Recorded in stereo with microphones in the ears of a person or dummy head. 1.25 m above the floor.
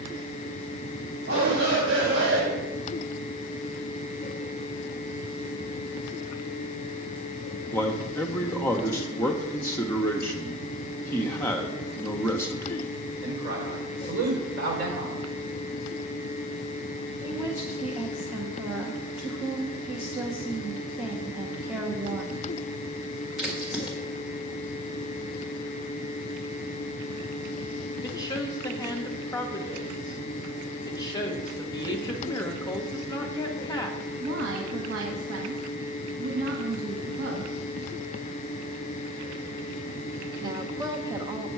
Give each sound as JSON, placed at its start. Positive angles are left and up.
{"t": 1.2, "sound": "a shout", "side_deg": -70, "distance_m": 5.0}
{"t": 7.7, "sound": "a man speaking", "side_deg": 15, "distance_m": 0.8}
{"t": 13.2, "sound": "a man speaking", "side_deg": -55, "distance_m": 4.0}
{"t": 17.2, "sound": "a woman speaking", "side_deg": -5, "distance_m": 0.8}
{"t": 23.4, "sound": "a crack", "side_deg": 0, "distance_m": 1.4}
{"t": 28.0, "sound": "a woman speaking", "side_deg": 20, "distance_m": 1.1}
{"t": 34.2, "sound": "a woman speaking", "side_deg": -80, "distance_m": 1.3}
{"t": 40.4, "sound": "a woman speaking", "side_deg": -15, "distance_m": 0.8}